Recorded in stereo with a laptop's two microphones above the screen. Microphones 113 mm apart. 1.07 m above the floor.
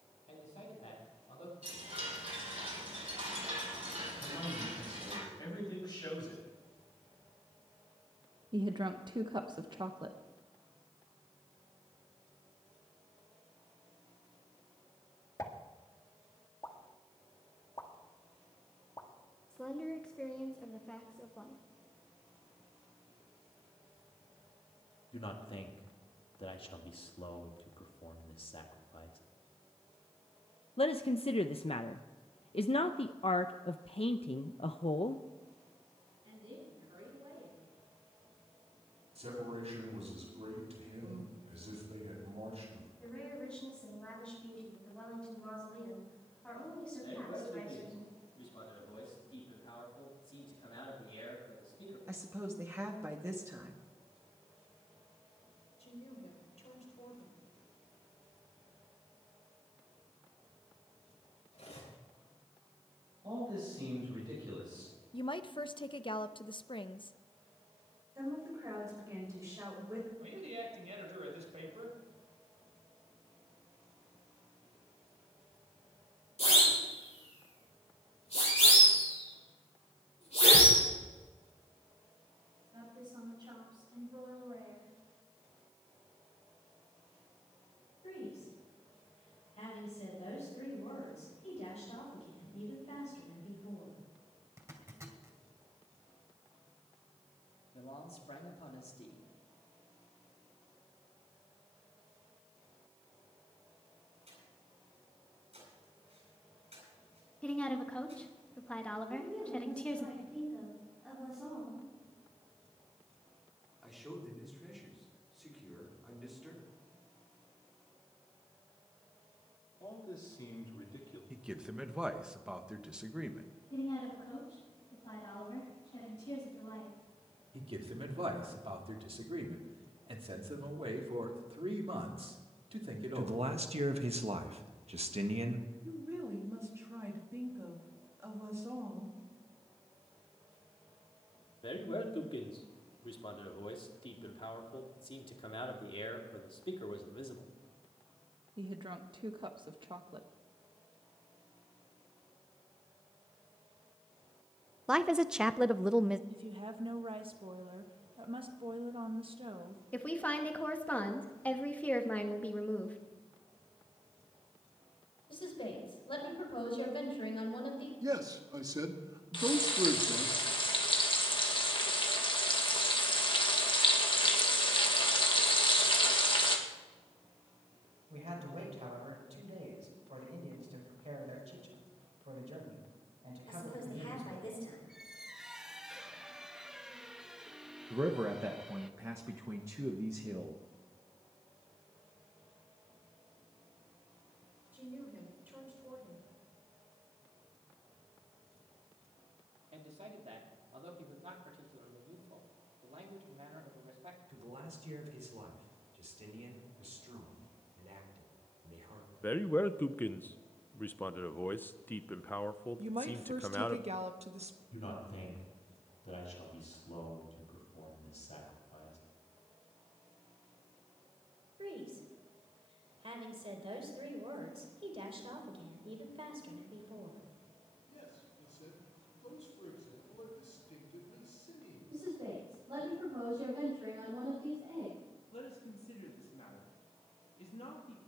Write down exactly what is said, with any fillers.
And inside that, on the everything shows it. He had drunk two cups of chocolate. Slender experience and the facts of life. Do not think that I shall be slow to perform this sacrifice. Let us consider this matter. Is not the art of painting a whole? And in a great way. Separation was as great to him as if they had marched him. The rare richness and lavish beauty of the Wellington Mausoleum are only surpassed by certain. Responded a voice, deep and powerful, seemed to come out of the air from the speaker. I suppose they have by this time. She knew him, turned toward him. All this seems ridiculous. You might first take a gallop to the springs. Some of the crowds began to shout with. Are you the acting editor of this paper? Slap this on the chops and royal rare. Freeze. Having said those three words, he dashed off again, even faster than before. Milan sprang upon his steed. Getting out of a coach, replied Oliver, shedding tears of us all. I showed them his treasures, secure, undisturbed. All this seemed ridiculous. He gives them advice about their disagreement. Getting out of a coach, replied Oliver, shedding tears of delight. He gives them advice about their disagreement and sends them away for three months to think it over. To the last year of his life, Justinian. You really must try to think of, of us all. Very well, Tompkins, responded a voice, deep and powerful. It seemed to come out of the air, for the speaker was invisible. He had drunk two cups of chocolate. Life is a chaplet of little mis- If you have no rice boiler, I must boil it on the stove. If we find they correspond, every fear of mine will be removed. Missus Bates, let me propose your venturing on one of the... Yes, I said. Those for example. We had to wait, however, two days for the Indians to prepare their chicha for the journey and to cover the they have by this time. The river at that point passed between two of these hills. She knew him, turned toward him. And decided that, although he was not particularly youthful, the language and manner of the respect to the last year of his life, Justinian was strong and active, and they heard. Very well, Tompkins, responded a voice, deep and powerful. You might seemed first to come take out a gallop to the. Do not think that I shall be slow to perform this sacrifice. Freeze. Having said those three words, he dashed off again, even faster than before. Yes, he said. Those, for example, are distinctively singing. Missus Bates, let me propose your venturing on one of these eggs. Let us consider this matter. Is not the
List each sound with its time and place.
0.3 s a man speaking: 80° left, 6.5 m
1.6 s a chime: 75° right (ahead or behind), 6.5 m
4.2 s a man speaking: 40° left (ahead or behind), 5 m
8.5 s a woman speaking: 45° right (ahead or behind), 0.7 m
15.4 s a pop: 30° left (ahead or behind), 1.8 m
19.5 s a woman speaking: 10° left (ahead or behind), 0.9 m
25.1 s a man speaking: 55° left (ahead or behind), 2 m
30.8 s a man speaking: 60° left (ahead or behind), 0.6 m
36.2 s a woman speaking: 55° right (ahead or behind), 8 m
39.1 s a man speaking: 75° right (ahead or behind), 9 m
43.0 s a woman speaking: 10° left (ahead or behind), 6.5 m
47.0 s a man speaking: 50° left (ahead or behind), 7.5 m
52.1 s a woman speaking: 25° right (ahead or behind), 1.6 m
55.8 s a woman speaking: 75° left (ahead or behind), 4.5 m
61.5 s cutlery clinking: 85° left, 7 m
63.2 s a man speaking: 45° right (ahead or behind), 6 m
65.1 s a woman speaking: 50° left (ahead or behind), 0.5 m
68.2 s a woman speaking: 30° right (ahead or behind), 5.5 m
70.2 s a man speaking: 85° right, 4.5 m
76.4 s a siren: 70° left (ahead or behind), 6 m; by 80.9 s 80° left, 6 m
82.7 s a woman speaking: 45° right (ahead or behind), 6 m
88.0 s a woman speaking: 75° left (ahead or behind), 6.5 m
94.6 s a zipper: 25° right (ahead or behind), 2.5 m
97.7 s a man speaking: 65° left (ahead or behind), 2.5 m
104.3 s breathing: 70° right (ahead or behind), 8.5 m
107.4 s a woman speaking: 10° left (ahead or behind), 1.1 m
109.1 s a woman speaking: 5° right (ahead or behind), 3.5 m
113.8 s a man speaking: centre (ahead or behind), 3 m
119.8 s a man speaking: 45° left (ahead or behind), 2.5 m
121.3 s a man speaking: 10° right (ahead or behind), 0.8 m
123.7 s a woman speaking: 50° left (ahead or behind), 7.5 m
127.5 s a man speaking: 55° right (ahead or behind), 2.5 m
133.2 s a man speaking: 65° right (ahead or behind), 1.4 m
135.8 s a woman speaking: 25° right (ahead or behind), 1.9 m
141.6 s a man speaking: 55° left (ahead or behind), 2 m
148.6 s a woman speaking: 45° right (ahead or behind), 0.9 m
154.9 s a woman speaking: 5° right (ahead or behind), 0.6 m
156.3 s a woman speaking: 50° right (ahead or behind), 1.5 m
159.9 s a woman speaking: 15° left (ahead or behind), 1.8 m
165.3 s a woman speaking: 55° left (ahead or behind), 4.5 m
168.0 s a man speaking: 35° right (ahead or behind), 1.6 m
169.3 s frying: 50° left (ahead or behind), 1.4 m
178.1 s a man speaking: 75° right (ahead or behind), 6 m
183.5 s a woman speaking: 50° left (ahead or behind), 5 m
184.9 s a squeak: 5° right (ahead or behind), 0.7 m
187.9 s a man speaking: 25° right (ahead or behind), 1.2 m
194.7 s a woman speaking: 15° right (ahead or behind), 4 m
199.7 s a man speaking: 75° right (ahead or behind), 3 m
204.3 s a man speaking: 80° right, 3 m
209.2 s a man speaking: 20° left (ahead or behind), 0.5 m
212.8 s a woman speaking: 70° right (ahead or behind), 1.2 m
214.7 s a man speaking: 85° left, 5 m
221.6 s a woman speaking: 55° right (ahead or behind), 4 m
227.9 s a man speaking: 85° left, 7.5 m
231.9 s a woman speaking: 50° right (ahead or behind), 6 m
235.3 s a man speaking: 70° left (ahead or behind), 2 m